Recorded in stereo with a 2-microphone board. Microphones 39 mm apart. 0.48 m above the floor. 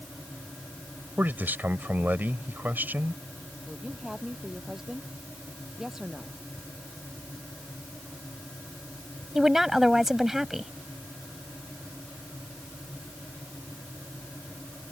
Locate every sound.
1.2 s a man speaking: 55° right (ahead or behind)
3.7 s a woman speaking: 15° right (ahead or behind)
9.3 s a woman speaking: 10° right (ahead or behind)